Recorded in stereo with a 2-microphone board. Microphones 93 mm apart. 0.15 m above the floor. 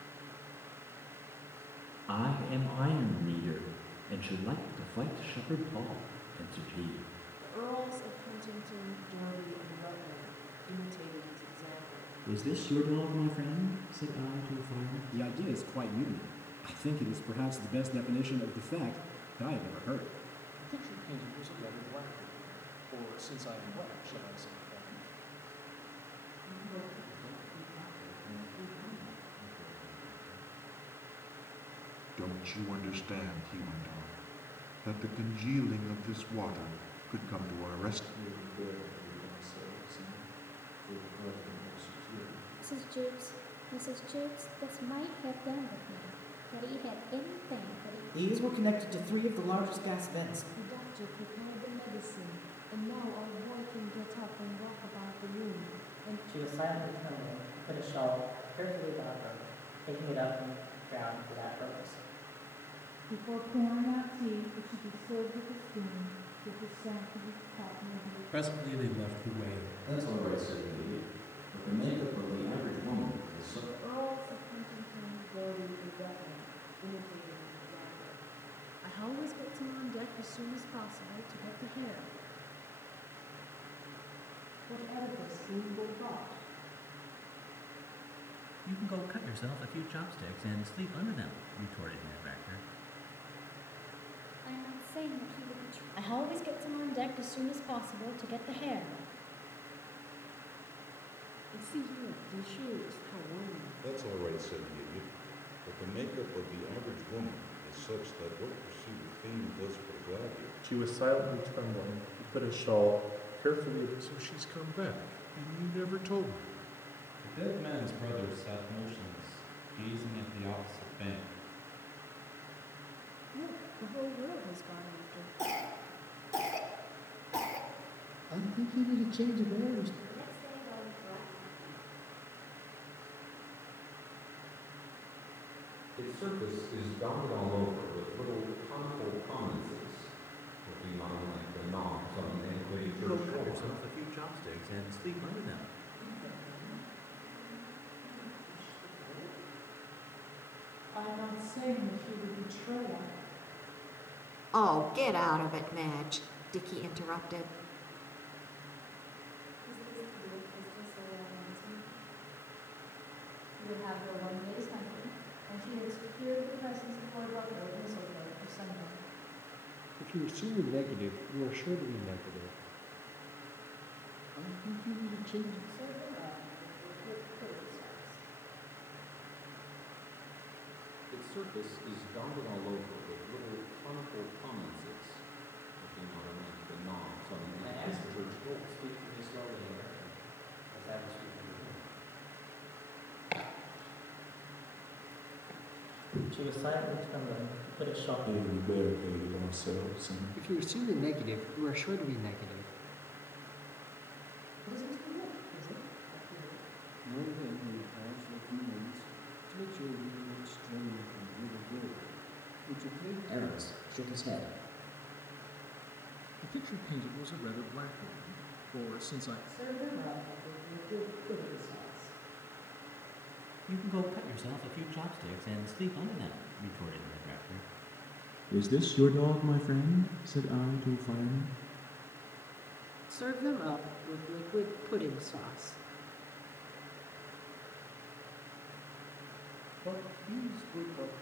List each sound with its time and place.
2.1 s a man speaking: 20° right (ahead or behind), 1.7 m
7.4 s a woman speaking: 50° right (ahead or behind), 2.5 m
12.3 s a man speaking: 20° right (ahead or behind), 3 m
15.1 s a man speaking: 5° right (ahead or behind), 1.1 m
20.6 s a man speaking: 35° right (ahead or behind), 3 m
26.5 s a man speaking: 30° right (ahead or behind), 7 m
32.2 s a man speaking: 10° right (ahead or behind), 1.5 m
38.1 s a man speaking: 75° right (ahead or behind), 6.5 m
42.6 s a woman speaking: 55° right (ahead or behind), 2.5 m
48.1 s a man speaking: 55° right (ahead or behind), 2.5 m
50.6 s a woman speaking: 60° right (ahead or behind), 3.5 m
56.3 s a man speaking: 80° right, 7 m
63.1 s a woman speaking: 70° right (ahead or behind), 3 m
68.3 s a man speaking: 5° left (ahead or behind), 2.5 m
69.9 s a man speaking: 45° right (ahead or behind), 6.5 m
73.7 s a woman speaking: 60° right (ahead or behind), 4 m
78.8 s a woman speaking: 40° right (ahead or behind), 2.0 m
84.7 s a woman speaking: 70° right (ahead or behind), 3.5 m
88.7 s a man speaking: 5° left (ahead or behind), 1.3 m
94.4 s a woman speaking: 20° right (ahead or behind), 2.5 m
96.0 s a woman speaking: 15° right (ahead or behind), 2.5 m
101.5 s a woman speaking: 5° left (ahead or behind), 1.7 m
103.8 s a man speaking: 35° right (ahead or behind), 2.5 m
110.6 s a man speaking: 50° right (ahead or behind), 1.9 m
114.0 s a man speaking: 10° right (ahead or behind), 1.3 m
117.2 s a man speaking: 25° right (ahead or behind), 3 m
123.3 s a woman speaking: 40° right (ahead or behind), 1.4 m
125.4 s a cough: 40° right (ahead or behind), 3 m
128.3 s a man speaking: 45° right (ahead or behind), 3.5 m
130.1 s a woman speaking: 65° right (ahead or behind), 8 m
136.0 s a man speaking: 45° right (ahead or behind), 5 m
142.8 s a man speaking: 30° right (ahead or behind), 2 m
145.9 s a woman speaking: 60° right (ahead or behind), 7.5 m
150.9 s a woman speaking: 75° right (ahead or behind), 6.5 m
154.5 s a woman speaking: 5° left (ahead or behind), 1.1 m
159.7 s a woman speaking: 60° right (ahead or behind), 7 m
163.6 s a woman speaking: 40° right (ahead or behind), 7 m
170.0 s a man speaking: 15° right (ahead or behind), 3 m
174.3 s a man speaking: 30° right (ahead or behind), 2.5 m
175.7 s a woman speaking: 60° right (ahead or behind), 6.5 m
181.1 s a man speaking: 60° right (ahead or behind), 3 m
187.6 s a man speaking: 75° right (ahead or behind), 5.5 m
193.3 s chopping: 20° right (ahead or behind), 3 m
196.3 s a man speaking: 55° right (ahead or behind), 5.5 m
198.3 s a man speaking: 70° right (ahead or behind), 3.5 m
200.4 s a man speaking: 15° right (ahead or behind), 1.2 m
204.7 s a woman speaking: 40° right (ahead or behind), 6.5 m
207.0 s a man speaking: 35° right (ahead or behind), 3 m
213.3 s a man speaking: 60° right (ahead or behind), 3 m
216.4 s a man speaking: 45° left (ahead or behind), 1.5 m
219.5 s a woman speaking: 80° right, 9 m
223.7 s a man speaking: 25° right (ahead or behind), 2.5 m
228.5 s a man speaking: 45° left (ahead or behind), 1.5 m
233.1 s a woman speaking: 10° right (ahead or behind), 1.1 m
239.8 s a man speaking: 55° right (ahead or behind), 2.5 m